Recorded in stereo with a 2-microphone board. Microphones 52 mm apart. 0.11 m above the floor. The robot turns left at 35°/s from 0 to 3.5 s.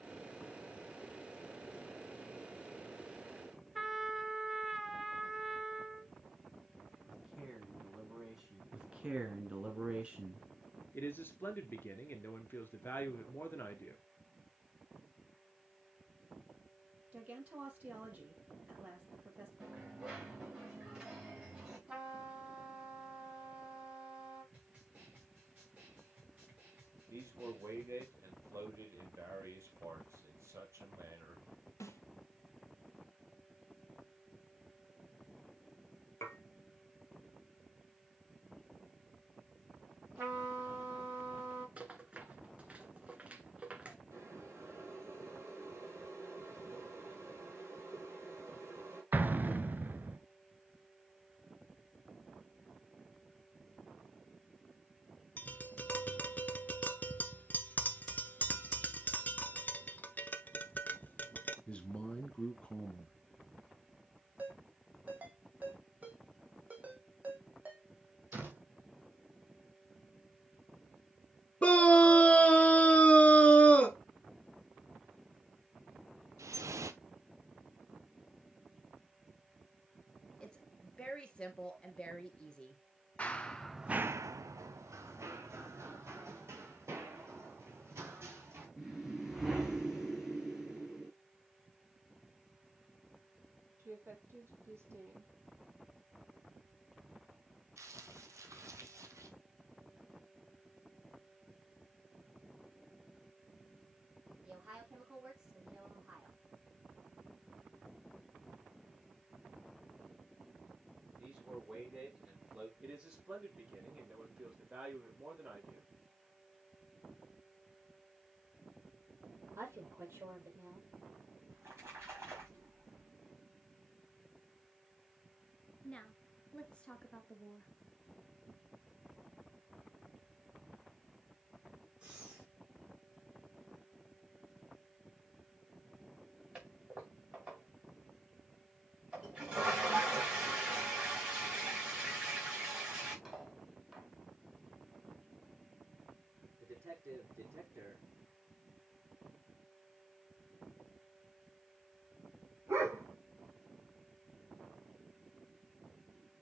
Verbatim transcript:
Care and deliberation. It is a splendid beginning, and no one feels the value of it more than I do. Giganto-osteology, at last the professor. These were weighted and floated in various parts in such a manner his mind grew calmer. It's very simple and very easy. Effective listening. The Ohio Chemical Works in Salem, Ohio. These were weighted and floated. It is a splendid beginning, and no one feels the value of it more than I do. I feel quite sure of it now. Now, let's talk about the war. The detective detector.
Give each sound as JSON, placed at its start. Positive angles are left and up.
{"t": 3.8, "sound": "a trumpet", "side_deg": -5, "distance_m": 0.6}
{"t": 7.0, "sound": "a man speaking", "side_deg": -10, "distance_m": 4.0}
{"t": 8.7, "sound": "a man speaking", "side_deg": -20, "distance_m": 1.2}
{"t": 10.9, "sound": "a man speaking", "side_deg": 40, "distance_m": 1.5}
{"t": 17.1, "sound": "a woman speaking", "side_deg": -30, "distance_m": 3.5}
{"t": 19.6, "sound": "a dropped coin", "side_deg": -20, "distance_m": 5.5}
{"t": 21.9, "sound": "a trumpet", "side_deg": -25, "distance_m": 3.0}
{"t": 24.5, "sound": "a snare drum", "side_deg": -30, "distance_m": 4.5}
{"t": 27.1, "sound": "a man speaking", "side_deg": -65, "distance_m": 3.0}
{"t": 31.8, "sound": "a snare drum", "side_deg": 70, "distance_m": 1.0}
{"t": 36.2, "sound": "dishes clattering", "side_deg": 60, "distance_m": 1.8}
{"t": 40.2, "sound": "a trumpet", "side_deg": -40, "distance_m": 5.0}
{"t": 41.8, "sound": "a rattle", "side_deg": -25, "distance_m": 1.4}
{"t": 44.1, "sound": "boiling", "side_deg": -60, "distance_m": 4.0}
{"t": 49.1, "sound": "an explosion", "side_deg": -35, "distance_m": 0.7}
{"t": 55.4, "sound": "tapping", "side_deg": 35, "distance_m": 0.6}
{"t": 61.7, "sound": "a man speaking", "side_deg": 25, "distance_m": 1.2}
{"t": 64.4, "sound": "a ringtone", "side_deg": -30, "distance_m": 2.0}
{"t": 68.3, "sound": "a door slam", "side_deg": -35, "distance_m": 2.5}
{"t": 71.6, "sound": "a scream", "side_deg": 25, "distance_m": 1.8}
{"t": 76.4, "sound": "dripping", "side_deg": -70, "distance_m": 0.7}
{"t": 80.4, "sound": "a woman speaking", "side_deg": 15, "distance_m": 1.9}
{"t": 83.2, "sound": "running footsteps", "side_deg": 25, "distance_m": 1.2}
{"t": 88.8, "sound": "a whoosh", "side_deg": -10, "distance_m": 3.5}
{"t": 93.8, "sound": "a woman speaking", "side_deg": -55, "distance_m": 5.0}
{"t": 97.8, "sound": "crumpling", "side_deg": -75, "distance_m": 1.2}
{"t": 104.4, "sound": "a woman speaking", "side_deg": -15, "distance_m": 5.0}
{"t": 111.2, "sound": "a man speaking", "side_deg": -20, "distance_m": 4.5}
{"t": 112.8, "sound": "a man speaking", "side_deg": -20, "distance_m": 5.5}
{"t": 119.6, "sound": "a woman speaking", "side_deg": -55, "distance_m": 4.5}
{"t": 121.5, "sound": "a splash", "side_deg": -55, "distance_m": 5.0}
{"t": 125.8, "sound": "a woman speaking", "side_deg": 20, "distance_m": 1.4}
{"t": 132.0, "sound": "breathing", "side_deg": -20, "distance_m": 4.0}
{"t": 136.6, "sound": "a toilet flushing", "side_deg": -20, "distance_m": 5.5}
{"t": 143.2, "sound": "cutlery clinking", "side_deg": -5, "distance_m": 2.5}
{"t": 146.6, "sound": "a man speaking", "side_deg": -50, "distance_m": 6.0}
{"t": 152.7, "sound": "a dog barking", "side_deg": -55, "distance_m": 2.0}